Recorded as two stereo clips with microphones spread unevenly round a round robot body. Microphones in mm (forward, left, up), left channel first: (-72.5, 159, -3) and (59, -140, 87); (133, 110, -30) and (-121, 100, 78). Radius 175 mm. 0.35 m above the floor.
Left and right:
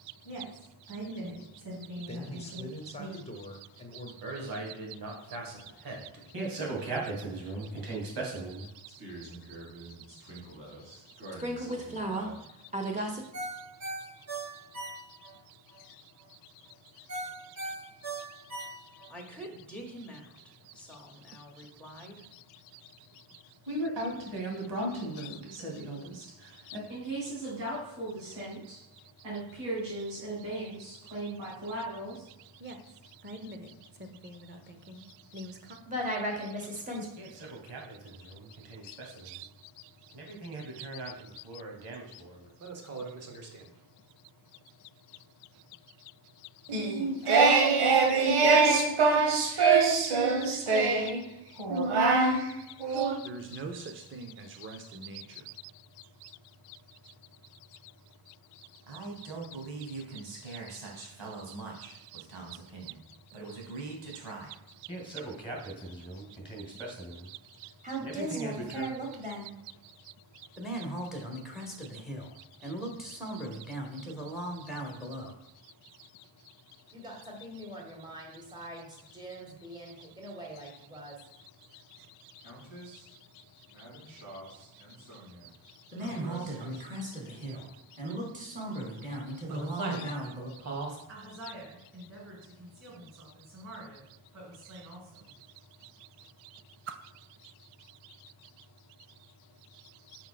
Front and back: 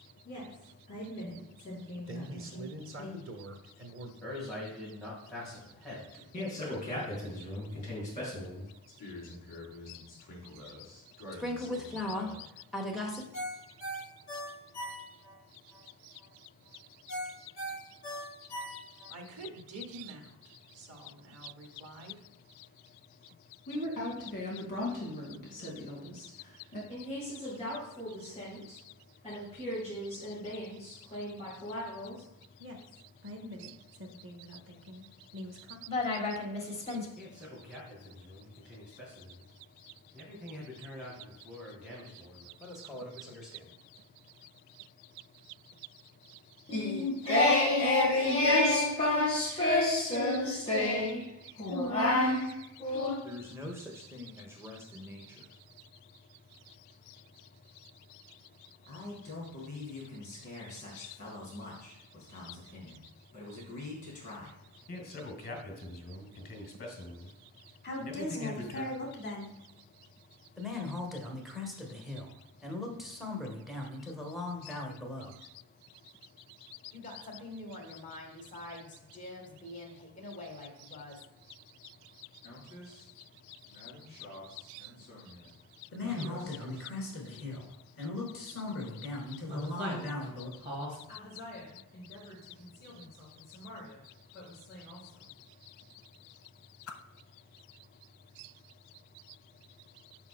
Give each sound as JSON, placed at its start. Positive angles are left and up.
{"t": 0.2, "sound": "a woman speaking", "azimuth_deg": -40, "distance_m": 4.0}
{"t": 2.1, "sound": "a man speaking", "azimuth_deg": 145, "distance_m": 1.4}
{"t": 4.2, "sound": "a man speaking", "azimuth_deg": -65, "distance_m": 2.5}
{"t": 6.3, "sound": "a man speaking", "azimuth_deg": -45, "distance_m": 3.0}
{"t": 8.9, "sound": "a man speaking", "azimuth_deg": -10, "distance_m": 3.5}
{"t": 11.3, "sound": "a woman speaking", "azimuth_deg": 5, "distance_m": 1.0}
{"t": 13.3, "sound": "a ringtone", "azimuth_deg": -30, "distance_m": 3.0}
{"t": 19.1, "sound": "a woman speaking", "azimuth_deg": 175, "distance_m": 1.2}
{"t": 23.7, "sound": "a woman speaking", "azimuth_deg": -35, "distance_m": 2.5}
{"t": 26.9, "sound": "a woman speaking", "azimuth_deg": -55, "distance_m": 3.5}
{"t": 32.6, "sound": "a woman speaking", "azimuth_deg": -130, "distance_m": 1.0}
{"t": 35.9, "sound": "a woman speaking", "azimuth_deg": 10, "distance_m": 1.9}
{"t": 37.2, "sound": "a man speaking", "azimuth_deg": -80, "distance_m": 2.0}
{"t": 42.6, "sound": "a man speaking", "azimuth_deg": -50, "distance_m": 1.4}
{"t": 46.7, "sound": "singing", "azimuth_deg": -55, "distance_m": 1.4}
{"t": 53.2, "sound": "a man speaking", "azimuth_deg": -50, "distance_m": 0.8}
{"t": 58.9, "sound": "a man speaking", "azimuth_deg": -45, "distance_m": 2.5}
{"t": 64.9, "sound": "a man speaking", "azimuth_deg": 30, "distance_m": 2.0}
{"t": 67.8, "sound": "a woman speaking", "azimuth_deg": 5, "distance_m": 2.0}
{"t": 70.6, "sound": "a man speaking", "azimuth_deg": 50, "distance_m": 1.6}
{"t": 76.9, "sound": "a woman speaking", "azimuth_deg": 20, "distance_m": 1.9}
{"t": 82.4, "sound": "a man speaking", "azimuth_deg": -35, "distance_m": 4.0}
{"t": 85.9, "sound": "a man speaking", "azimuth_deg": 5, "distance_m": 3.5}
{"t": 89.5, "sound": "a man speaking", "azimuth_deg": -110, "distance_m": 2.5}
{"t": 91.1, "sound": "a woman speaking", "azimuth_deg": -40, "distance_m": 4.0}
{"t": 96.9, "sound": "a whoosh", "azimuth_deg": -10, "distance_m": 0.6}